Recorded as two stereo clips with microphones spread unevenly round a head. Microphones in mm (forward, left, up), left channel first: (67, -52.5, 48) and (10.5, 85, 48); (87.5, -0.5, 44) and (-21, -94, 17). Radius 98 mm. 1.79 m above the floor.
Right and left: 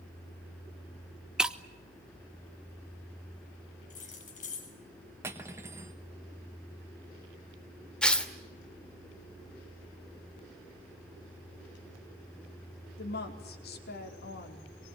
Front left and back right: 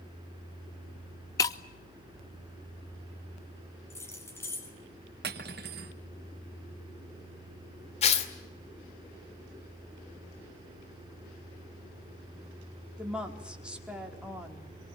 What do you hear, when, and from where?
1.4 s breaking glass: 30° left, 0.9 m
3.9 s keys jangling: 30° right, 8 m
5.2 s cutlery clinking: 170° right, 1.3 m
8.0 s tearing paper: 15° left, 2.5 m
13.0 s a woman speaking: 55° right, 5 m